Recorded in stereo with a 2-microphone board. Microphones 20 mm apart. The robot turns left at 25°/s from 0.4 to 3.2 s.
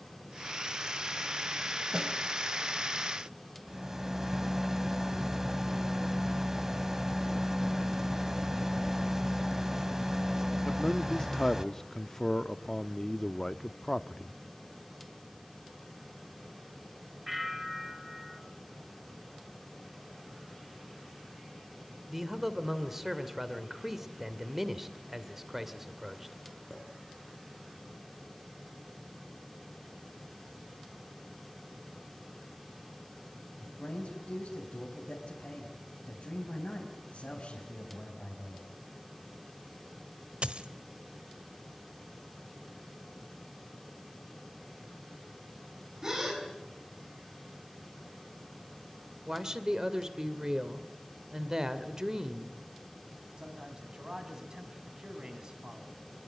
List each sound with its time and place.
1.9 s a snare drum: 30° right (ahead or behind), 2.5 m; by 2.2 s 40° right (ahead or behind), 2.5 m
3.7 s a rattle: 25° right (ahead or behind), 1.7 m
10.7 s a man speaking: 25° left (ahead or behind), 0.7 m
17.3 s a bell: 10° right (ahead or behind), 3 m
22.1 s a man speaking: 15° right (ahead or behind), 2 m
26.7 s a clink: 20° left (ahead or behind), 5.5 m
33.6 s a man speaking: 75° left (ahead or behind), 4.5 m
40.4 s a dropped coin: 55° right (ahead or behind), 1.2 m
46.0 s a gasp: 25° right (ahead or behind), 5.5 m
49.3 s a woman speaking: 30° right (ahead or behind), 2 m
53.4 s a man speaking: 40° right (ahead or behind), 4 m